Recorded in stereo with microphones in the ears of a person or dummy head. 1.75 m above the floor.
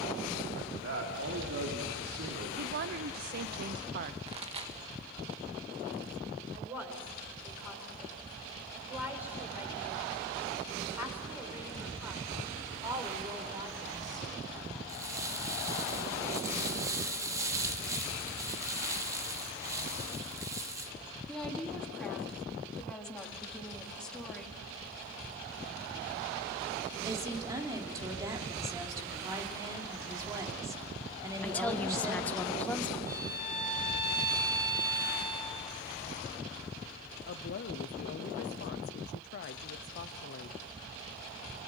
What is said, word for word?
We wandered into Saint James Park. It was a costume. Obliged to the right now. Asking to bring in the park. All in your nonsense. The idea of craft, but that is not the beginning of the story. They seemed unable to adapt themselves to provide him and his ways. And in I tell you, Miss Maxwell, the plums. A blow was the only response when she tried to expostulate.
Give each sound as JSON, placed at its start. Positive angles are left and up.
{"t": 0.6, "sound": "a man speaking", "side_deg": -80, "distance_m": 4.0}
{"t": 2.6, "sound": "a woman speaking", "side_deg": -55, "distance_m": 0.9}
{"t": 4.3, "sound": "a pop", "side_deg": -30, "distance_m": 2.0}
{"t": 6.5, "sound": "a woman speaking", "side_deg": -10, "distance_m": 7.0}
{"t": 12.8, "sound": "a woman speaking", "side_deg": -15, "distance_m": 5.5}
{"t": 14.9, "sound": "crumpling", "side_deg": -20, "distance_m": 1.6}
{"t": 21.3, "sound": "a woman speaking", "side_deg": 5, "distance_m": 3.5}
{"t": 27.0, "sound": "a woman speaking", "side_deg": -20, "distance_m": 3.5}
{"t": 31.4, "sound": "a woman speaking", "side_deg": 10, "distance_m": 1.6}
{"t": 33.1, "sound": "a violin", "side_deg": -20, "distance_m": 3.0}
{"t": 37.3, "sound": "a woman speaking", "side_deg": 60, "distance_m": 0.7}